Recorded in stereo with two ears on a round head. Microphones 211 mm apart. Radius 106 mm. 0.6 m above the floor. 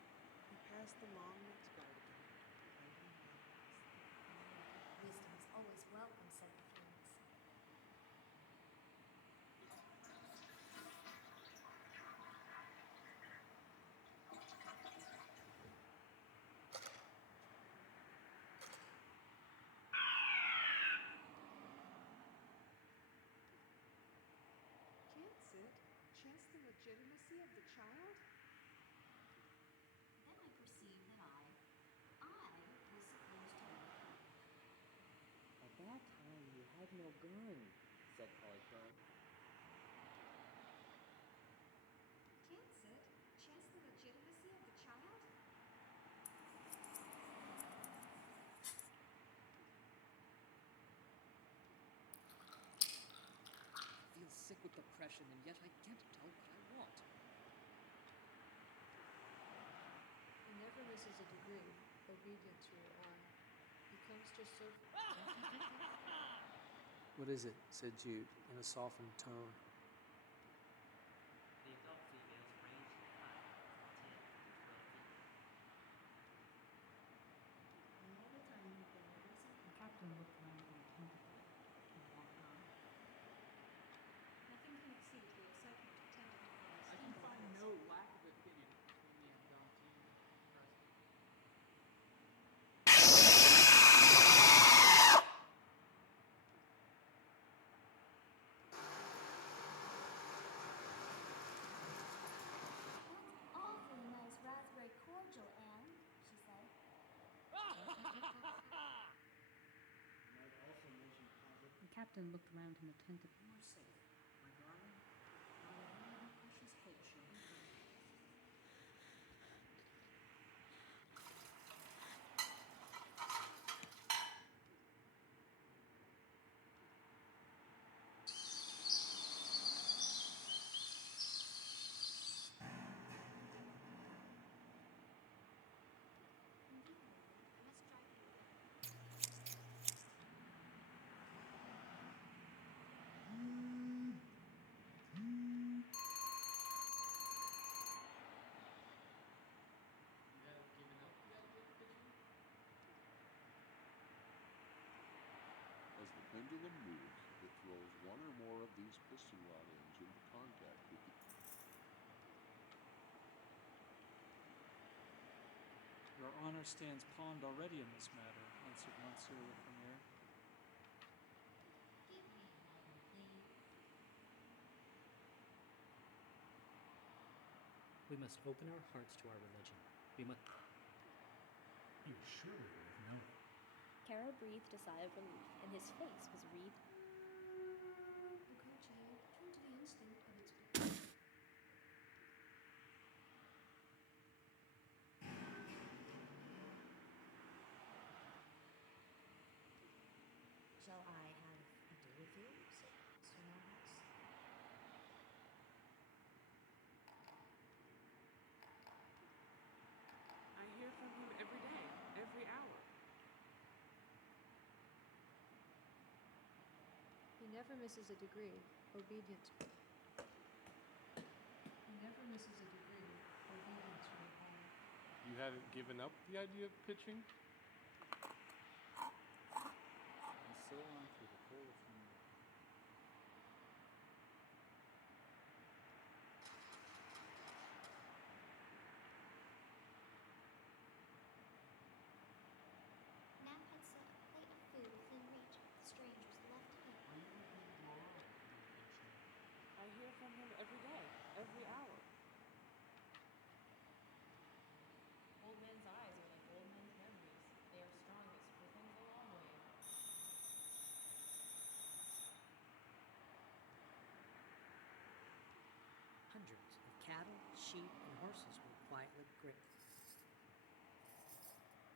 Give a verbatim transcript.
He passed the long-necked guard again. Wisdom is always welcome, said the phoenix. Chance it? Chance the legitimacy of the child? Then I perceived that I, I was supposed to be. At that time, you had no gun, said Polychrome. Chance it? Chance the legitimacy of the child? I feel sick with depression, and yet I can't tell what I want. He never misses a degree, obedient to your eye. He comes to serve. What is it? Said Jude in a softened tone. The adult females range in height from ten to twelve feet. And all the time he'd been noticing, the captain looked around intently and walked on. Nothing can exceed the excitement of tentacle. I can find no lack of opinion between the adoptee and the president. Raspberry cordial, Anne, she said. The captain looked around him attentively. You are safe, my darling. Not all your precious hopes shall be burned. As the pendulum moves, it throws one or more of these piston rod ends into contact with the... Your honor stands palmed already in this matter, answered Monsieur le Premier. Give me one, please. We must open our hearts to our religion. We must... You surely would have known. Kara breathed a sigh of relief, and his face was wreathed. Okay, child, turn to the instinct of its being. Shall I have a day with you, Sir Norris? I hear from him every day, every hour. He never misses a degree, obedient to He never misses a degree, obedient to your home. You haven't given up the idea of pitching? And so on through the whole of human life. Nap had set a plate of food within reach of the stranger's left hand. I hear from him every day, every hour. Old men's eyes are like old men's memories. They are strongest for things a long way. Hundreds of cattle, sheep, and horses were quietly grazed.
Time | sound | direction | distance
0.5 | a woman speaking | 50° left (ahead or behind) | 0.9 m
5.0 | a woman speaking | 75° left (ahead or behind) | 3 m
9.6 | a toilet flushing | 50° left (ahead or behind) | 1.4 m
15.4 | a camera shutter | 25° right (ahead or behind) | 7 m
19.9 | a fire alarm | 10° left (ahead or behind) | 5.5 m
25.1 | a woman speaking | 55° left (ahead or behind) | 1.7 m
30.2 | a woman speaking | 70° left (ahead or behind) | 6.5 m
35.6 | a man speaking | 20° right (ahead or behind) | 1.4 m
42.4 | a woman speaking | 5° right (ahead or behind) | 6.5 m
46.2 | scissors | 45° left (ahead or behind) | 0.7 m
52.1 | chewing | 65° left (ahead or behind) | 5 m
54.0 | a man speaking | 40° right (ahead or behind) | 1.0 m
60.5 | a woman speaking | 40° left (ahead or behind) | 2.5 m
64.9 | laughter | 25° right (ahead or behind) | 1.2 m
67.2 | a man speaking | 15° right (ahead or behind) | 0.8 m
71.6 | a man speaking | 60° left (ahead or behind) | 6 m
78.0 | a woman speaking | 45° left (ahead or behind) | 8.5 m
79.6 | a woman speaking | 5° left (ahead or behind) | 5 m
84.5 | a woman speaking | 30° left (ahead or behind) | 6.5 m
86.9 | a woman speaking | 55° right (ahead or behind) | 2 m
92.9 | a scream | 15° left (ahead or behind) | 0.8 m
98.7 | crushing | 40° left (ahead or behind) | 7.5 m
103.1 | a woman speaking | 20° left (ahead or behind) | 4.5 m
107.5 | laughter | 25° right (ahead or behind) | 0.7 m
110.2 | a man speaking | 35° left (ahead or behind) | 10 m
111.8 | a woman speaking | 45° right (ahead or behind) | 0.8 m
113.4 | a man speaking | 10° left (ahead or behind) | 6.5 m
117.3 | whispering | 45° left (ahead or behind) | 1.6 m
121.2 | dishes clattering | 85° right | 3.5 m
123.8 | tapping | 25° left (ahead or behind) | 0.8 m
128.3 | a bird | 15° left (ahead or behind) | 2.5 m
132.6 | knocking | 10° right (ahead or behind) | 3.5 m
136.7 | a woman speaking | 50° right (ahead or behind) | 2.5 m
138.8 | scissors | 25° right (ahead or behind) | 1.5 m
140.2 | a phone buzzing | 15° right (ahead or behind) | 7 m
145.9 | a phone ringing | 65° left (ahead or behind) | 1.6 m
150.3 | a man speaking | 50° left (ahead or behind) | 9 m
155.9 | a man speaking | 25° left (ahead or behind) | 0.8 m
161.2 | a dropped coin | 70° left (ahead or behind) | 4.5 m
166.2 | a man speaking | 25° left (ahead or behind) | 1.2 m
172.1 | a woman speaking | 50° left (ahead or behind) | 8.5 m
178.1 | a man speaking | 40° left (ahead or behind) | 1.3 m
180.5 | a splash | 70° left (ahead or behind) | 8 m
182.1 | a man speaking | 70° right (ahead or behind) | 3 m
184.1 | a woman speaking | 30° left (ahead or behind) | 0.9 m
186.9 | a clunk | 40° left (ahead or behind) | 1.5 m
188.5 | a woman speaking | 70° left (ahead or behind) | 3.5 m
190.7 | a door slam | 50° right (ahead or behind) | 0.6 m
195.2 | knocking | 75° left (ahead or behind) | 9.5 m
200.8 | a woman speaking | 20° right (ahead or behind) | 3 m
207.1 | an alarm clock | 75° left (ahead or behind) | 7 m
210.6 | a woman speaking | 50° right (ahead or behind) | 1.4 m
217.4 | a woman speaking | centre (ahead or behind) | 1.3 m
219.6 | running footsteps | 30° right (ahead or behind) | 1.7 m
221.9 | a woman speaking | 40° left (ahead or behind) | 4 m
225.2 | a man speaking | 5° left (ahead or behind) | 0.9 m
228.0 | chewing | 10° right (ahead or behind) | 0.8 m
230.4 | a man speaking | 15° right (ahead or behind) | 1.3 m
236.4 | a whoosh | 15° right (ahead or behind) | 6 m
243.4 | a woman speaking | 65° left (ahead or behind) | 2.5 m
247.1 | a man speaking | 70° right (ahead or behind) | 5 m
249.8 | a woman speaking | 20° right (ahead or behind) | 1.3 m
255.4 | a woman speaking | 30° left (ahead or behind) | 4.5 m
259.8 | a bell | 55° left (ahead or behind) | 7 m
266.3 | a man speaking | 45° right (ahead or behind) | 1.0 m
269.6 | cutlery clinking | 20° right (ahead or behind) | 2 m